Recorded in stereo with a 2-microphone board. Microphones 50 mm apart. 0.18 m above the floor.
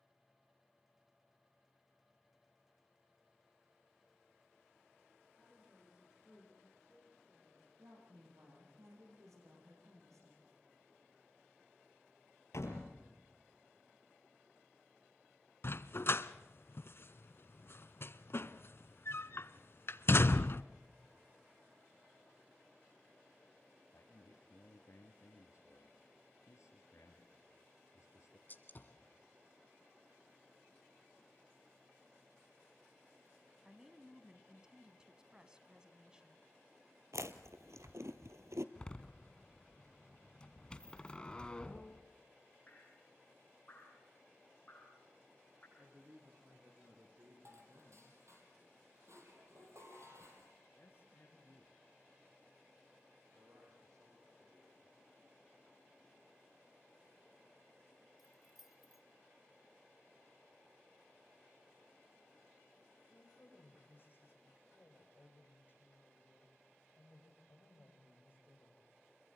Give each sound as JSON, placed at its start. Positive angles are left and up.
{"t": 5.4, "sound": "a woman speaking", "side_deg": -15, "distance_m": 7.0}
{"t": 7.8, "sound": "a woman speaking", "side_deg": -80, "distance_m": 7.0}
{"t": 12.5, "sound": "a door slam", "side_deg": 65, "distance_m": 3.5}
{"t": 15.6, "sound": "a dog barking", "side_deg": 55, "distance_m": 0.6}
{"t": 23.9, "sound": "a man speaking", "side_deg": 70, "distance_m": 3.0}
{"t": 28.5, "sound": "a gunshot", "side_deg": 40, "distance_m": 1.5}
{"t": 33.6, "sound": "a woman speaking", "side_deg": -15, "distance_m": 1.1}
{"t": 37.1, "sound": "chewing", "side_deg": -70, "distance_m": 1.0}
{"t": 38.8, "sound": "a door slam", "side_deg": 20, "distance_m": 1.1}
{"t": 42.7, "sound": "dripping", "side_deg": 25, "distance_m": 7.5}
{"t": 45.8, "sound": "a man speaking", "side_deg": -55, "distance_m": 3.0}
{"t": 47.5, "sound": "dishes clattering", "side_deg": -65, "distance_m": 4.0}
{"t": 50.8, "sound": "a man speaking", "side_deg": 55, "distance_m": 1.9}
{"t": 53.3, "sound": "a man speaking", "side_deg": -80, "distance_m": 7.0}
{"t": 58.2, "sound": "keys jangling", "side_deg": -5, "distance_m": 1.6}
{"t": 63.1, "sound": "a woman speaking", "side_deg": 40, "distance_m": 8.0}